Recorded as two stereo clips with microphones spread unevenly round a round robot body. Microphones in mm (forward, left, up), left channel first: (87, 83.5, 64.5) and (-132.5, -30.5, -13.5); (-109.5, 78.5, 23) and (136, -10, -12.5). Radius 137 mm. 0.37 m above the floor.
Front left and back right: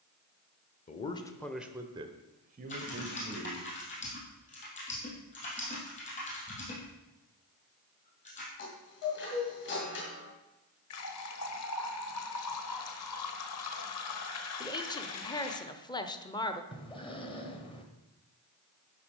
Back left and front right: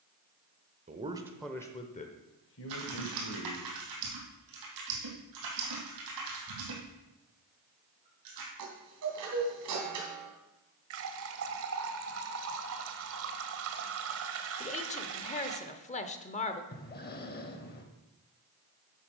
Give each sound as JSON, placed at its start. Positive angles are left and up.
{"t": 0.9, "sound": "a man speaking", "azimuth_deg": -45, "distance_m": 1.0}
{"t": 2.7, "sound": "typing on a keyboard", "azimuth_deg": -35, "distance_m": 3.0}
{"t": 8.6, "sound": "a chime", "azimuth_deg": -30, "distance_m": 3.0}
{"t": 10.9, "sound": "a running tap", "azimuth_deg": -5, "distance_m": 1.1}
{"t": 14.6, "sound": "a woman speaking", "azimuth_deg": 120, "distance_m": 0.8}
{"t": 16.7, "sound": "breathing", "azimuth_deg": 105, "distance_m": 1.2}